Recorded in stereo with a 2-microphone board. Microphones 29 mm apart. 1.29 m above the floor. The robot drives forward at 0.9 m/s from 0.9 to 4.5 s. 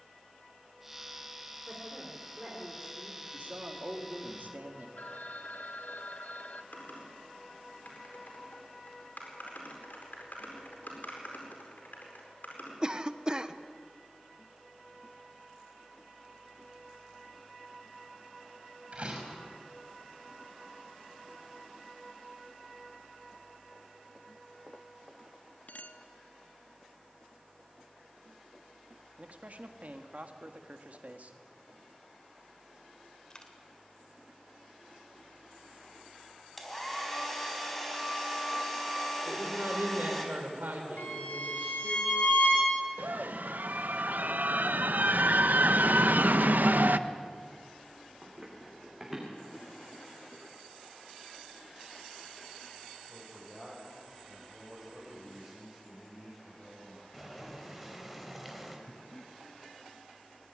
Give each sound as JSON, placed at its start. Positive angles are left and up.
{"t": 1.7, "sound": "a woman speaking", "side_deg": -10, "distance_m": 4.5}
{"t": 3.3, "sound": "a man speaking", "side_deg": -85, "distance_m": 2.5}
{"t": 5.0, "sound": "a phone ringing", "side_deg": 60, "distance_m": 1.0}
{"t": 6.7, "sound": "typing on a keyboard", "side_deg": 70, "distance_m": 4.5}
{"t": 12.8, "sound": "a cough", "side_deg": -30, "distance_m": 1.1}
{"t": 18.9, "sound": "a door slam", "side_deg": -40, "distance_m": 6.5}
{"t": 25.7, "sound": "a clink", "side_deg": 55, "distance_m": 1.0}
{"t": 29.2, "sound": "a man speaking", "side_deg": -60, "distance_m": 1.8}
{"t": 33.3, "sound": "a dropped coin", "side_deg": 25, "distance_m": 2.5}
{"t": 36.6, "sound": "a hair dryer", "side_deg": 5, "distance_m": 4.0}
{"t": 39.2, "sound": "a woman speaking", "side_deg": -85, "distance_m": 5.0}
{"t": 41.0, "sound": "a violin", "side_deg": 70, "distance_m": 4.5}
{"t": 43.0, "sound": "a scream", "side_deg": -80, "distance_m": 1.1}
{"t": 48.2, "sound": "running footsteps", "side_deg": -10, "distance_m": 6.5}
{"t": 53.0, "sound": "a man speaking", "side_deg": -10, "distance_m": 6.5}
{"t": 57.1, "sound": "boiling", "side_deg": 0, "distance_m": 3.0}
{"t": 58.9, "sound": "breathing", "side_deg": 35, "distance_m": 1.7}